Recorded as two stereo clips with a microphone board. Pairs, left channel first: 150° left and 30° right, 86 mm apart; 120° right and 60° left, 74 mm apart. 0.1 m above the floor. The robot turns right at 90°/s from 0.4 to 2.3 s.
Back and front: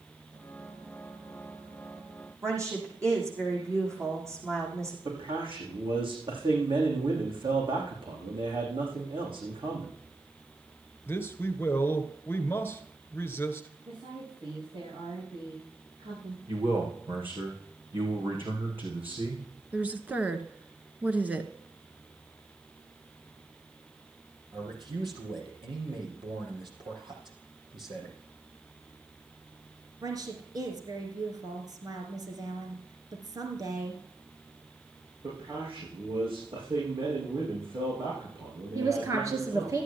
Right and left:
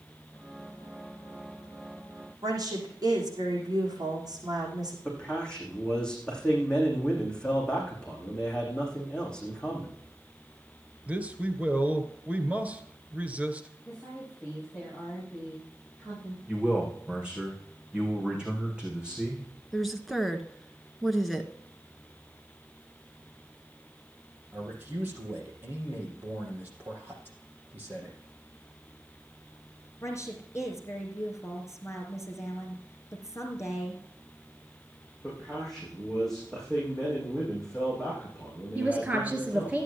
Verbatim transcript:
Friendship is very beautiful, smiled Missus But passion was a thing men and women fell back upon when they had nothing else in common. This we will, we must resist. Besides these, there are the company. You will, Mercer. You will return her to the sea? There's a third. What is it? I refuse to wed any maid born in this poor hut, he said. Friendship is very beautiful, smiled Missus Allen, but someday... But passion was a thing men and women fell back upon. He was conscious of a faint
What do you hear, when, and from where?
2.4 s a woman speaking: 25° left, 6 m
5.0 s a man speaking: 40° right, 5.5 m
11.1 s a man speaking: 110° left, 1.5 m
13.8 s a woman speaking: 30° right, 9 m
16.5 s a man speaking: 20° right, 6 m
19.7 s a woman speaking: 30° right, 1.2 m
24.5 s a man speaking: 5° right, 4.5 m
30.0 s a woman speaking: 70° right, 4 m
35.2 s a man speaking: 35° right, 7 m
38.8 s a woman speaking: 5° right, 2 m